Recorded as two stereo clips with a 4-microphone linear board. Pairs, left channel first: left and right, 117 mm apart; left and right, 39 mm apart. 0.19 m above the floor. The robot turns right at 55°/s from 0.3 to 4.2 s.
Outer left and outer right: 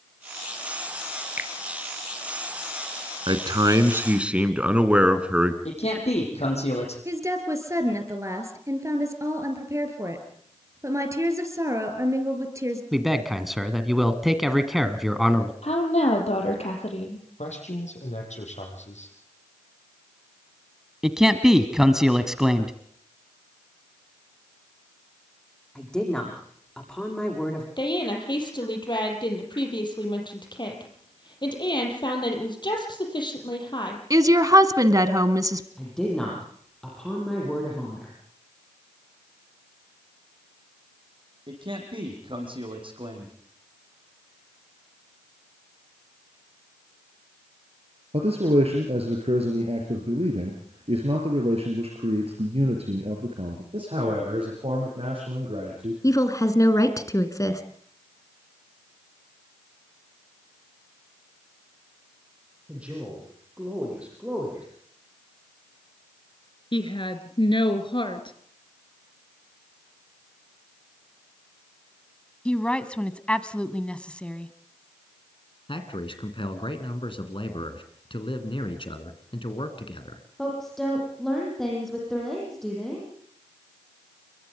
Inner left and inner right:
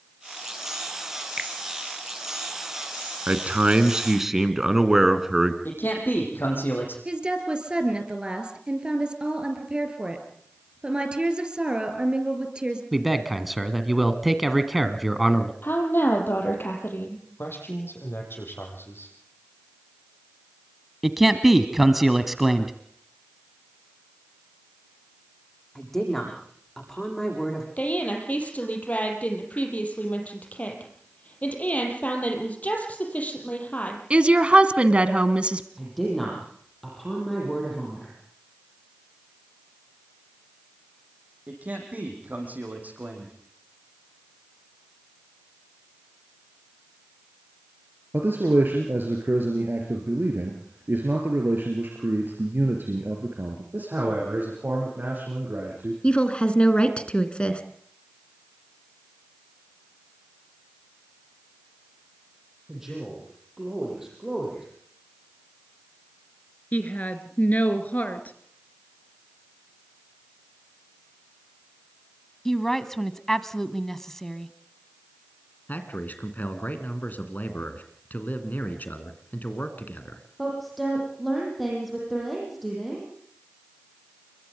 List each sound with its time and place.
1.4 s a finger snap: 15° right (ahead or behind), 1.8 m; by 1.5 s 20° right (ahead or behind), 1.8 m
3.3 s a man speaking: 65° right, 1.9 m; by 5.5 s 15° right, 1.9 m
5.7 s a man speaking: 65° left (ahead or behind), 8.5 m
7.0 s a woman speaking: 25° right (ahead or behind), 4 m
12.9 s a man speaking: centre (ahead or behind), 1.7 m
15.6 s a woman speaking: 65° left (ahead or behind), 5.5 m
17.4 s a man speaking: 80° left, 7.5 m
21.0 s a man speaking: 5° right (ahead or behind), 1.1 m
25.8 s a woman speaking: 5° left (ahead or behind), 8 m
27.8 s a woman speaking: 40° left (ahead or behind), 6 m
34.1 s a woman speaking: 30° right (ahead or behind), 1.5 m
35.8 s a woman speaking: 5° left (ahead or behind), 7.5 m
41.5 s a man speaking: 45° right (ahead or behind), 7 m
48.1 s a man speaking: 60° right (ahead or behind), 3.5 m
53.7 s a man speaking: 60° right (ahead or behind), 8.5 m
56.0 s a woman speaking: 30° left (ahead or behind), 2 m
62.7 s a man speaking: 10° right (ahead or behind), 8 m
66.7 s a woman speaking: 45° left (ahead or behind), 2.5 m
72.5 s a woman speaking: 10° left (ahead or behind), 1.0 m
75.7 s a man speaking: 50° left (ahead or behind), 2.5 m
80.4 s a woman speaking: 5° left (ahead or behind), 8 m